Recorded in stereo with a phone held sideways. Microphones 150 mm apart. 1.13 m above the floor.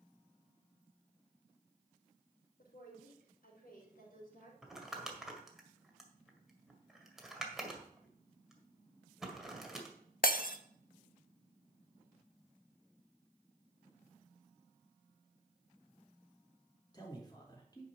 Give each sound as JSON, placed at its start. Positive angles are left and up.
{"t": 2.6, "sound": "a woman speaking", "side_deg": 80, "distance_m": 4.0}
{"t": 4.6, "sound": "crumpling", "side_deg": 0, "distance_m": 1.7}
{"t": 10.2, "sound": "breaking glass", "side_deg": 75, "distance_m": 0.7}
{"t": 16.9, "sound": "a man speaking", "side_deg": 25, "distance_m": 3.0}